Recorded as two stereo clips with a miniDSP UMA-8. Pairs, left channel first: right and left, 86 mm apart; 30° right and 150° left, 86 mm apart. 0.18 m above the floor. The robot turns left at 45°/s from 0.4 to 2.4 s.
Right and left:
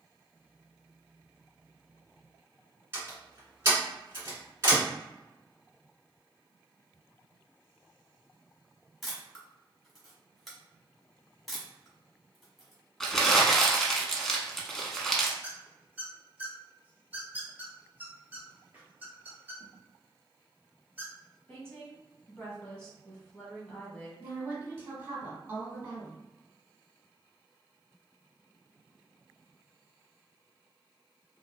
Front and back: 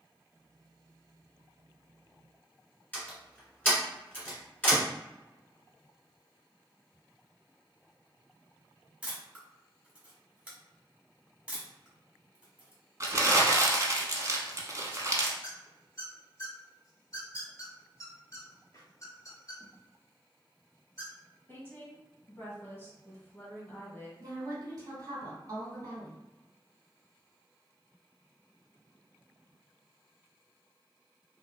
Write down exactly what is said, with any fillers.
Fainting, breathless, with fluttering eyelid. Now I want you to tell Papa all about it.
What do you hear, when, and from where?
2.9 s a door slam: 35° left, 1.6 m
9.0 s a camera shutter: straight behind, 1.4 m
13.0 s crumpling: 175° right, 0.6 m
15.4 s a squeak: 20° left, 0.8 m
21.5 s a woman speaking: 30° right, 1.3 m
24.2 s a woman speaking: 140° left, 1.7 m